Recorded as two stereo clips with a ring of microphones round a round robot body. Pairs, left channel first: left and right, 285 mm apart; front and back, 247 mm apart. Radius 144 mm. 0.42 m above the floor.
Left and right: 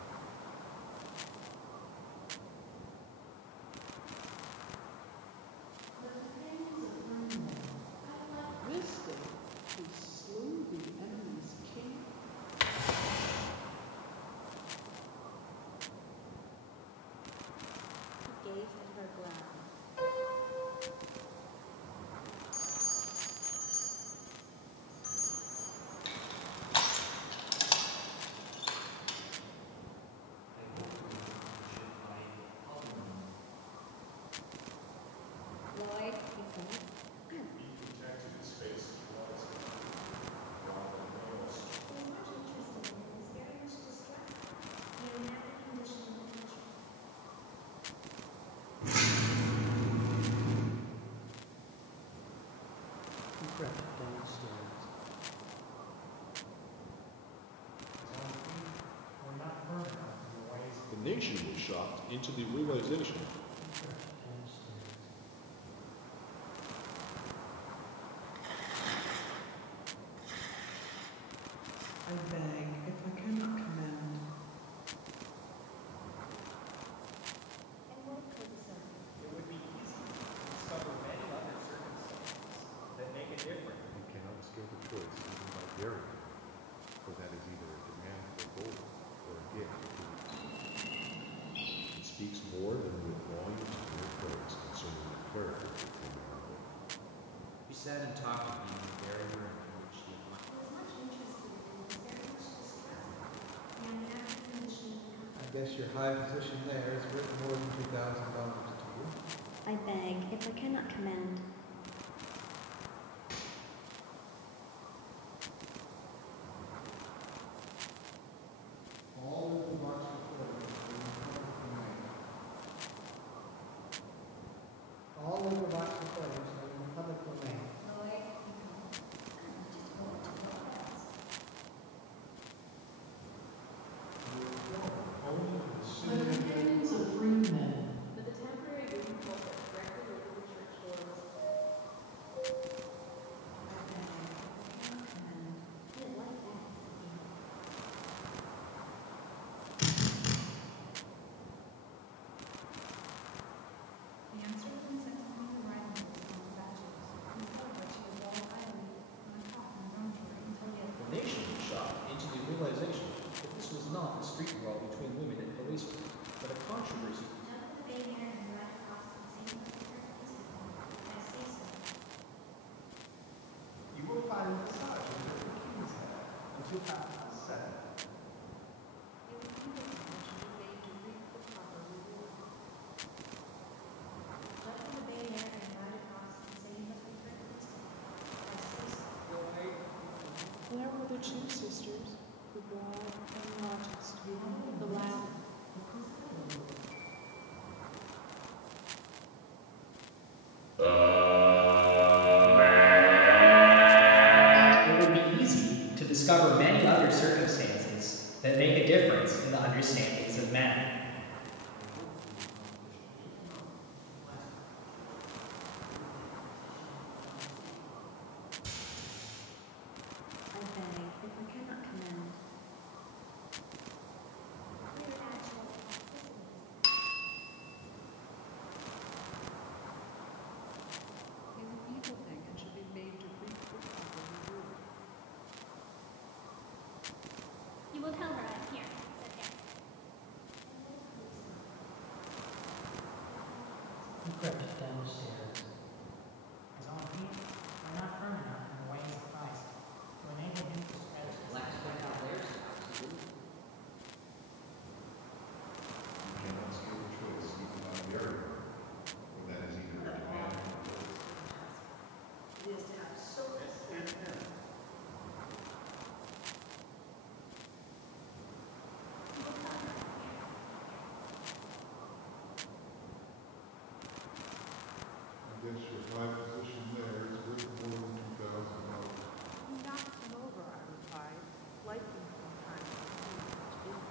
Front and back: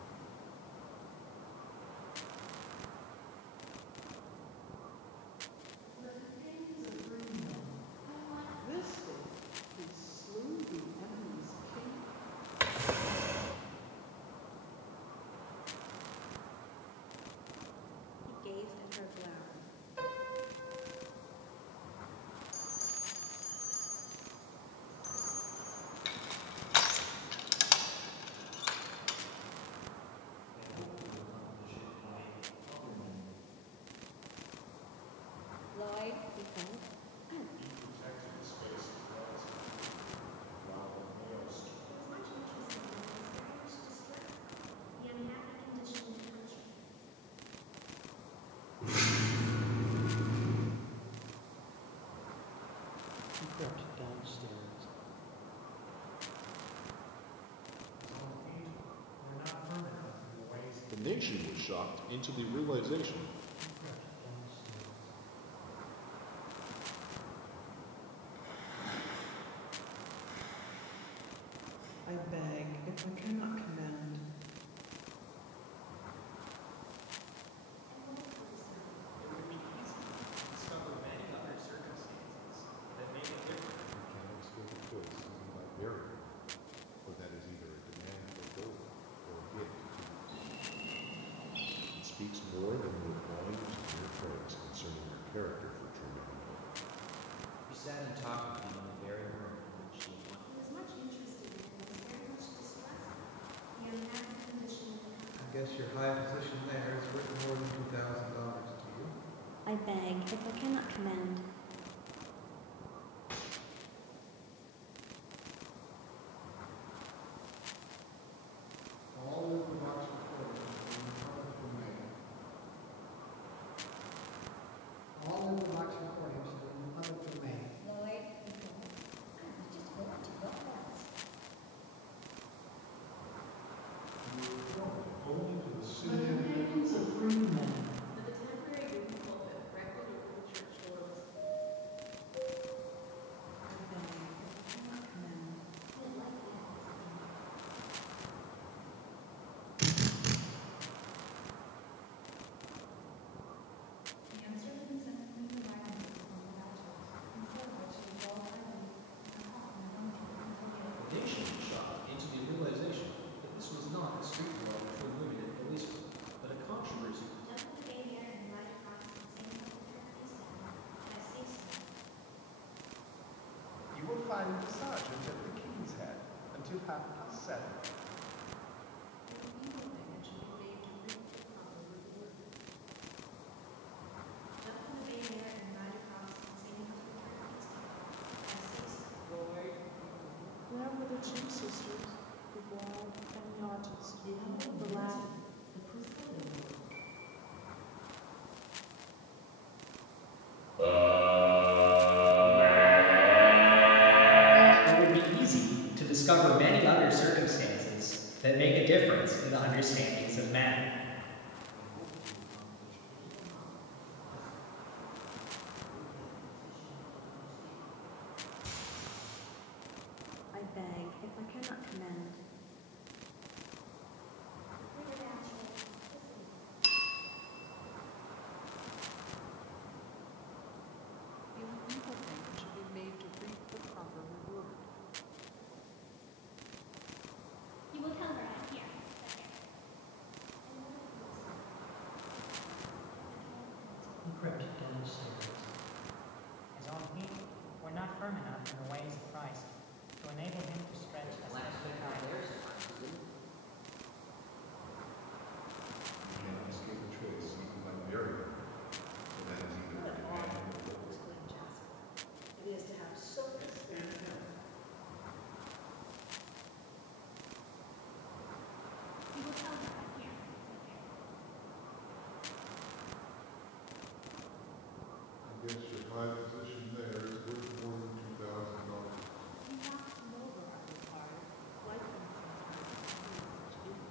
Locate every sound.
6.0 s a woman speaking: 125° right, 3.5 m; by 8.4 s 135° right, 4.5 m
8.5 s a woman speaking: 60° right, 1.1 m
12.6 s a drawer: 100° left, 0.6 m
18.3 s a woman speaking: 25° left, 0.8 m
20.0 s a piano: 95° left, 1.5 m
22.5 s a bell: 65° left, 3 m
26.1 s crushing: 15° left, 0.6 m
30.5 s a man speaking: 110° right, 4 m
35.7 s a woman speaking: 50° left, 0.9 m
37.6 s a man speaking: 150° right, 4 m
41.9 s a woman speaking: 155° left, 2.5 m
48.8 s a splash: 95° right, 4 m
53.4 s a man speaking: 155° left, 0.8 m
58.0 s a man speaking: 15° left, 2 m
60.9 s a man speaking: 135° left, 0.8 m
63.6 s a man speaking: 85° right, 4 m
68.2 s tearing paper: 80° right, 0.9 m
72.1 s a woman speaking: 135° left, 1.4 m
77.9 s a woman speaking: 5° right, 1.6 m
79.2 s a man speaking: 170° left, 1.7 m
83.9 s a man speaking: 30° right, 0.8 m
90.3 s a bird: 100° left, 4 m
92.0 s a man speaking: 145° left, 0.8 m
97.7 s a man speaking: 90° right, 1.0 m
100.5 s a woman speaking: 100° left, 4 m
105.3 s a man speaking: 25° right, 1.6 m
109.7 s a woman speaking: 135° left, 0.9 m
113.3 s a gunshot: 75° left, 1.0 m
119.1 s a man speaking: 35° left, 3 m
125.2 s a man speaking: 15° right, 1.4 m
127.8 s a woman speaking: 50° left, 2 m
134.2 s a man speaking: 175° left, 3 m
136.0 s a woman speaking: 95° right, 4 m
138.2 s a woman speaking: 20° left, 1.8 m
141.3 s a chime: 160° left, 3 m
143.7 s a woman speaking: 90° left, 3 m
145.9 s a woman speaking: 10° left, 1.8 m
149.8 s a drill: 135° left, 0.6 m
154.3 s a woman speaking: 50° right, 1.8 m
161.0 s a man speaking: straight behind, 1.3 m
167.4 s a woman speaking: 145° right, 4 m
173.9 s a man speaking: 85° left, 2 m
179.3 s a woman speaking: 175° left, 1.8 m
184.6 s a woman speaking: 165° left, 1.5 m
189.2 s a woman speaking: 100° right, 1.4 m
190.7 s a woman speaking: 120° right, 0.8 m
194.2 s a woman speaking: 60° left, 3.5 m
196.9 s a piano: 110° left, 3 m
200.8 s a scream: 120° right, 1.9 m
204.8 s a man speaking: 35° left, 2.5 m
211.7 s a man speaking: 115° left, 3.5 m
213.1 s a man speaking: 120° right, 4 m
218.6 s frying: 55° right, 2.5 m
220.5 s a woman speaking: 75° left, 0.8 m
224.8 s a woman speaking: 120° right, 1.7 m
226.8 s a bell: 65° left, 0.9 m
231.6 s a woman speaking: 90° left, 0.8 m
237.9 s a woman speaking: straight ahead, 1.0 m
240.7 s a woman speaking: 115° left, 3 m
244.2 s a man speaking: 5° right, 2.5 m
246.8 s a man speaking: 85° left, 2 m
251.2 s a man speaking: 135° right, 1.3 m
256.2 s a man speaking: 155° left, 2.5 m
259.9 s a woman speaking: 65° left, 2.0 m
263.6 s a man speaking: 10° right, 1.3 m
269.3 s a woman speaking: 100° left, 3.5 m
275.4 s a man speaking: 120° right, 1.6 m
279.7 s a woman speaking: 10° left, 1.0 m